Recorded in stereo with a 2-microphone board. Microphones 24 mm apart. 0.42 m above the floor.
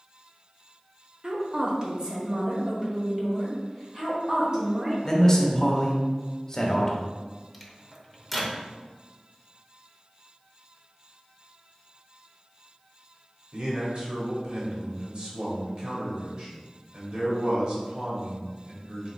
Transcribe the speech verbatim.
"How often," said Mother, opening the door. "How often, might—" "Then listen, Polly," said Autumn. The inexorable pendulum had swung the counter direction, and there was upon me an urgent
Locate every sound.
1.2 s a woman speaking: 35° right (ahead or behind), 0.9 m; by 4.9 s 30° right (ahead or behind), 3 m
5.0 s a man speaking: 25° left (ahead or behind), 0.9 m
7.5 s a microwave: centre (ahead or behind), 0.7 m
13.5 s a man speaking: 45° right (ahead or behind), 1.4 m